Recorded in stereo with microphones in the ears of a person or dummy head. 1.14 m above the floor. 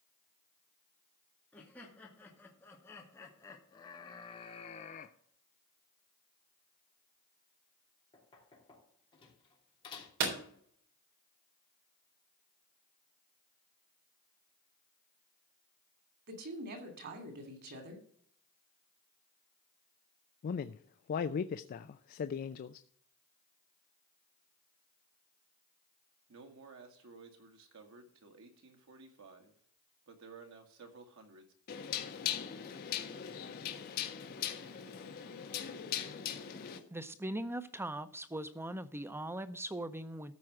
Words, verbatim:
The two never tired of each other. "Woman, why weepest thou?" said the angels. No more asteroids were discovered till eighteen forty-five, but there are now several hundreds. The spinning of tops was one of the all-absorbing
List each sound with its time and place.
1.5 s laughter: 10° left (ahead or behind), 2.5 m; by 5.2 s 40° left (ahead or behind), 0.7 m
8.1 s knocking: 25° left (ahead or behind), 3 m
10.2 s a door slam: 55° right (ahead or behind), 3.5 m
16.3 s a woman speaking: 55° right (ahead or behind), 2.5 m
20.4 s a man speaking: 45° left (ahead or behind), 0.5 m
26.3 s a man speaking: 70° right (ahead or behind), 1.8 m
31.7 s knocking: 50° left (ahead or behind), 1.5 m
36.9 s a woman speaking: 10° right (ahead or behind), 0.6 m